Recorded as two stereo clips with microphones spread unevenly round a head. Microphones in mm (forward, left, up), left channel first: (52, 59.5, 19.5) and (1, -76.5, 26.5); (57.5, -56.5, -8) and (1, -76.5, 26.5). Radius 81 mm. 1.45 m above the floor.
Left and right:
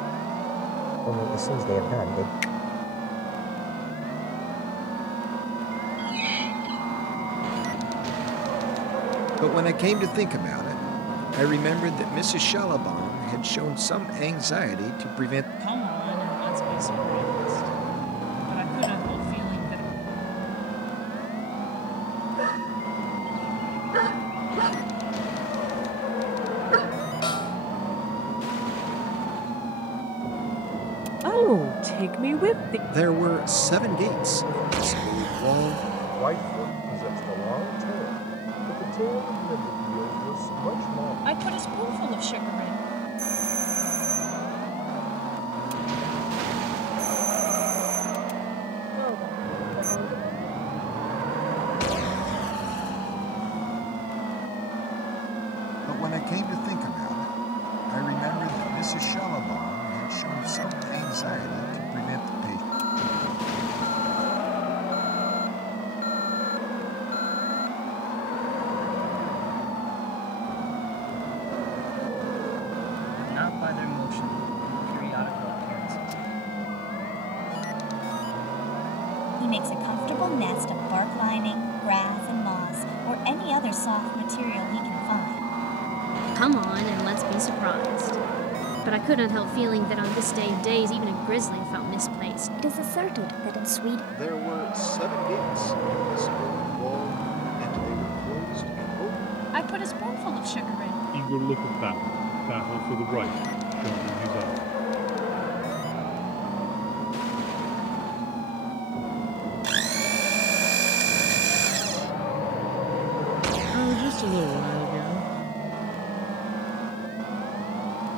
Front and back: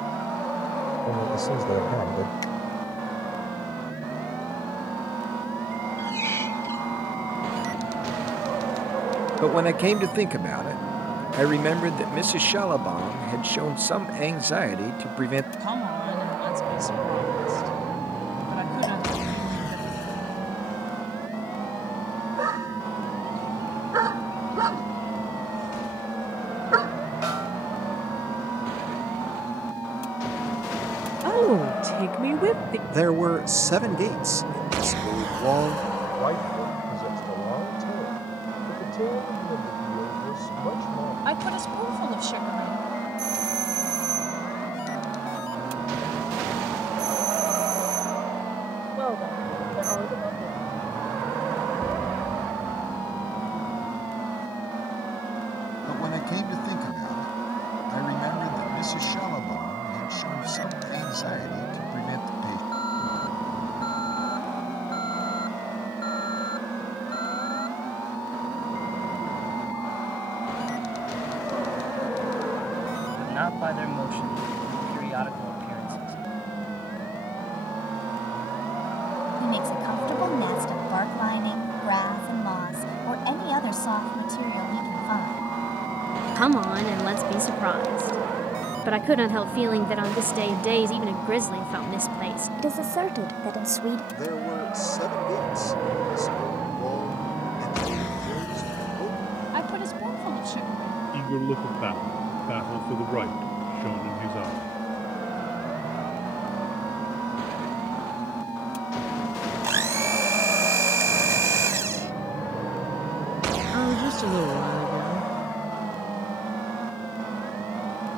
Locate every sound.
1.1 s a man speaking: straight ahead
2.4 s a finger snap: 70° left
6.0 s a squeak: 35° right
9.4 s a man speaking: 100° right
15.6 s a woman speaking: 160° right
18.8 s dripping: 10° left
22.4 s a dog barking: 155° right
27.2 s a snare drum: 135° left
31.2 s a woman speaking: 175° left
32.9 s a man speaking: 115° right
36.2 s a man speaking: straight ahead
41.2 s a woman speaking: 165° right
43.2 s a doorbell: 175° left
49.0 s a woman speaking: 90° right
55.9 s a man speaking: straight ahead
62.7 s an alarm: 30° left
73.2 s a man speaking: 105° right
79.4 s a woman speaking: 20° left
86.3 s a woman speaking: 105° right
92.6 s a woman speaking: 105° right
94.1 s a man speaking: 15° right
99.5 s a woman speaking: 160° left
101.1 s a man speaking: 30° right
109.6 s a blender: 130° right
113.7 s a woman speaking: 160° right